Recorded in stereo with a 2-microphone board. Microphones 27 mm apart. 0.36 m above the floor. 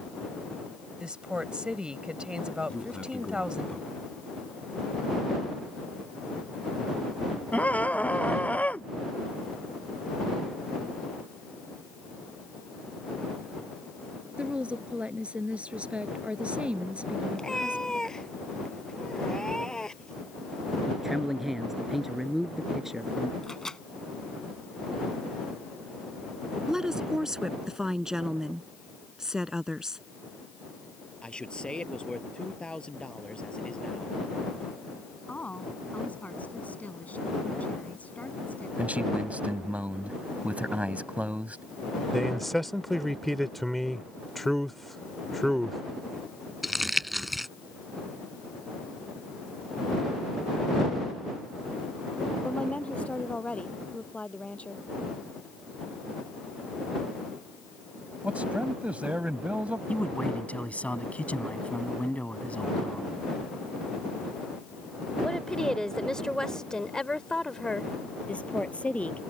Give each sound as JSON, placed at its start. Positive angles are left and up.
{"t": 1.0, "sound": "a woman speaking", "side_deg": -40}
{"t": 2.7, "sound": "a man speaking", "side_deg": 45}
{"t": 7.5, "sound": "a scream", "side_deg": 70}
{"t": 14.4, "sound": "a woman speaking", "side_deg": -50}
{"t": 17.4, "sound": "a cat meowing", "side_deg": 20}
{"t": 20.9, "sound": "a man speaking", "side_deg": -5}
{"t": 23.4, "sound": "a microwave", "side_deg": 15}
{"t": 26.7, "sound": "a woman speaking", "side_deg": -25}
{"t": 31.2, "sound": "a man speaking", "side_deg": 30}
{"t": 35.3, "sound": "a woman speaking", "side_deg": 70}
{"t": 38.8, "sound": "a man speaking", "side_deg": -60}
{"t": 42.1, "sound": "a man speaking", "side_deg": 5}
{"t": 46.6, "sound": "crumpling", "side_deg": -5}
{"t": 52.4, "sound": "a woman speaking", "side_deg": 45}
{"t": 58.2, "sound": "a man speaking", "side_deg": -60}
{"t": 59.9, "sound": "a man speaking", "side_deg": 55}
{"t": 65.2, "sound": "a woman speaking", "side_deg": 25}
{"t": 68.3, "sound": "a woman speaking", "side_deg": 50}